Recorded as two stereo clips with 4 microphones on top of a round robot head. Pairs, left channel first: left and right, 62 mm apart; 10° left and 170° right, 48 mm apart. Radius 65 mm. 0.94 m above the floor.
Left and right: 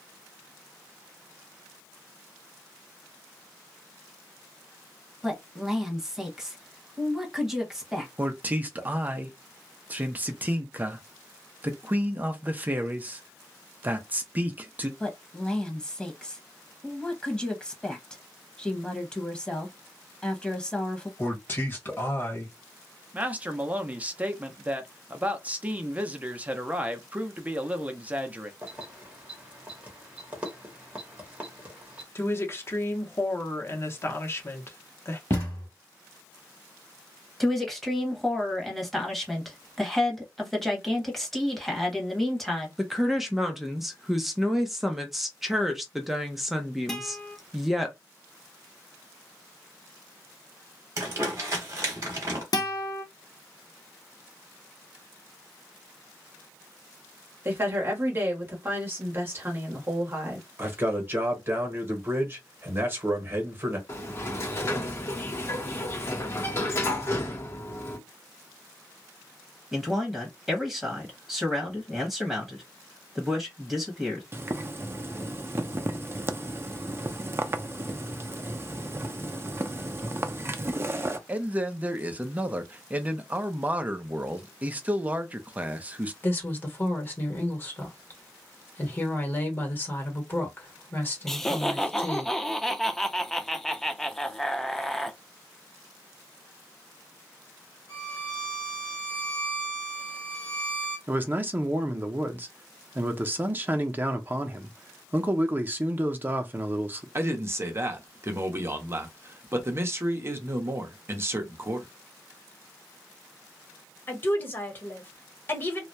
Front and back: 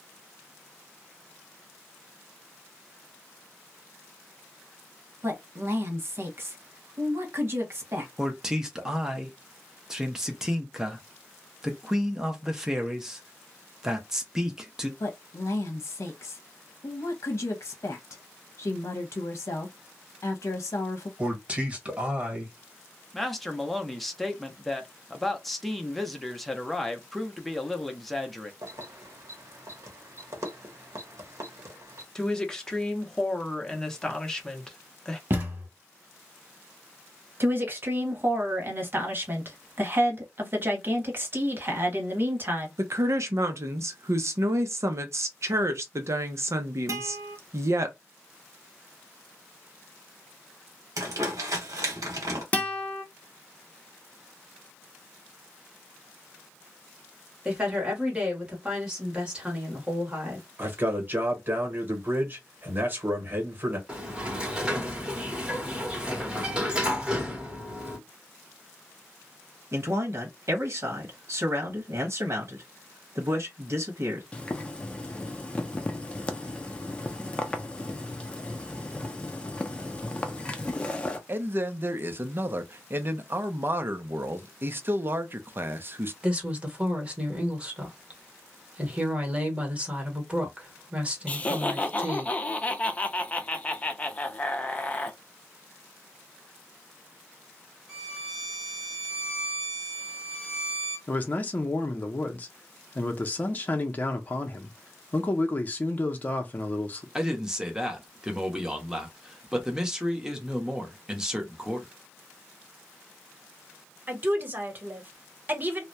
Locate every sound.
5.2 s a woman speaking: 175° right, 1.1 m
8.2 s a man speaking: 100° right, 0.6 m
15.0 s a woman speaking: 15° left, 0.8 m
21.2 s a man speaking: 135° left, 1.4 m
23.1 s a man speaking: 70° right, 0.7 m
28.6 s keys jangling: 160° right, 0.9 m
32.1 s a woman speaking: 85° left, 0.8 m
35.3 s a thud: 150° left, 1.3 m
37.4 s a woman speaking: 175° left, 1.2 m
42.8 s a woman speaking: straight behind, 0.5 m
46.9 s a guitar: 175° left, 0.6 m
51.0 s crumpling: 140° right, 1.1 m
52.5 s a guitar: 75° left, 0.8 m
57.5 s a woman speaking: 110° right, 1.0 m
60.6 s a man speaking: 135° right, 1.2 m
63.9 s a sliding door: 125° left, 1.1 m
69.7 s a man speaking: 175° right, 1.0 m
74.3 s boiling: 50° right, 0.5 m
81.3 s a man speaking: 150° right, 0.5 m
86.2 s a woman speaking: 135° left, 1.3 m
91.3 s laughter: 10° left, 0.6 m
97.9 s a violin: 110° left, 1.0 m
101.1 s a man speaking: 35° right, 0.6 m
107.2 s a man speaking: 95° right, 0.8 m
114.1 s a woman speaking: 145° left, 1.1 m